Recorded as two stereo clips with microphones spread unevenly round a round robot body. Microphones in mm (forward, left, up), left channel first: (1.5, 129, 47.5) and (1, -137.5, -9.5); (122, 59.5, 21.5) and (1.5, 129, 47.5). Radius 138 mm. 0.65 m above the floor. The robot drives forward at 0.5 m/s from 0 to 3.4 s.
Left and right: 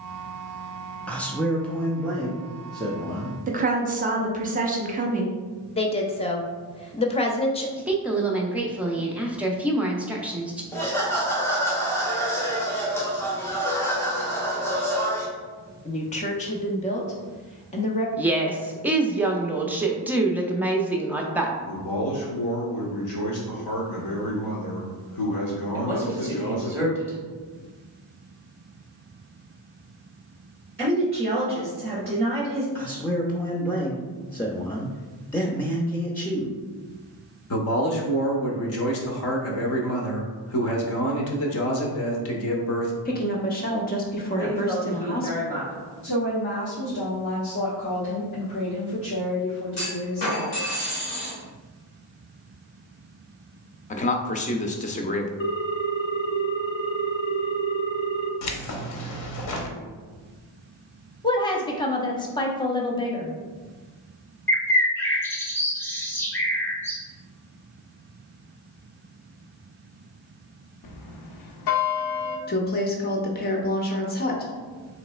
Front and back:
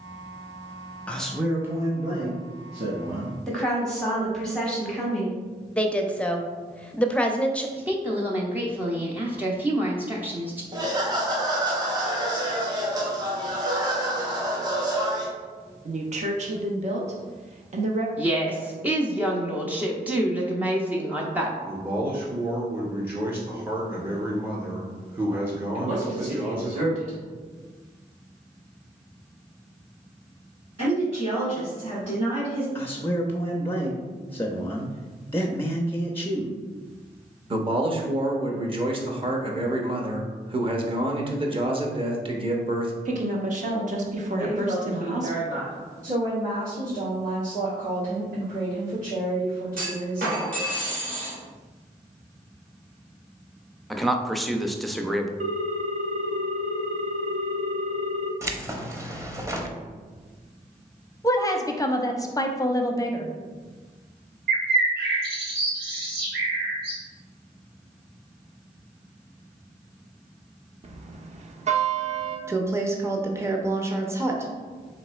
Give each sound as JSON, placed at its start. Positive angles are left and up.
{"t": 1.1, "sound": "a man speaking", "azimuth_deg": -20, "distance_m": 0.6}
{"t": 3.5, "sound": "a woman speaking", "azimuth_deg": -100, "distance_m": 0.8}
{"t": 5.8, "sound": "a woman speaking", "azimuth_deg": 20, "distance_m": 0.6}
{"t": 7.8, "sound": "a woman speaking", "azimuth_deg": -125, "distance_m": 0.6}
{"t": 10.7, "sound": "laughter", "azimuth_deg": -170, "distance_m": 0.6}
{"t": 15.8, "sound": "a woman speaking", "azimuth_deg": 160, "distance_m": 0.6}
{"t": 18.2, "sound": "a woman speaking", "azimuth_deg": -120, "distance_m": 0.5}
{"t": 21.7, "sound": "a man speaking", "azimuth_deg": 85, "distance_m": 1.4}
{"t": 25.7, "sound": "a man speaking", "azimuth_deg": -165, "distance_m": 1.8}
{"t": 30.8, "sound": "a woman speaking", "azimuth_deg": -150, "distance_m": 1.8}
{"t": 32.8, "sound": "a man speaking", "azimuth_deg": -10, "distance_m": 0.6}
{"t": 37.5, "sound": "a man speaking", "azimuth_deg": 105, "distance_m": 0.9}
{"t": 43.0, "sound": "a woman speaking", "azimuth_deg": 150, "distance_m": 0.8}
{"t": 44.4, "sound": "a woman speaking", "azimuth_deg": 180, "distance_m": 1.7}
{"t": 46.0, "sound": "a woman speaking", "azimuth_deg": 140, "distance_m": 1.4}
{"t": 49.8, "sound": "a clunk", "azimuth_deg": 130, "distance_m": 1.8}
{"t": 53.9, "sound": "a man speaking", "azimuth_deg": 35, "distance_m": 0.5}
{"t": 55.4, "sound": "a ringtone", "azimuth_deg": 135, "distance_m": 0.7}
{"t": 58.4, "sound": "keys jangling", "azimuth_deg": 75, "distance_m": 0.8}
{"t": 61.2, "sound": "a woman speaking", "azimuth_deg": 10, "distance_m": 0.7}
{"t": 64.5, "sound": "a bird", "azimuth_deg": 175, "distance_m": 0.6}
{"t": 70.8, "sound": "a bell", "azimuth_deg": 105, "distance_m": 0.6}
{"t": 72.5, "sound": "a woman speaking", "azimuth_deg": 80, "distance_m": 0.7}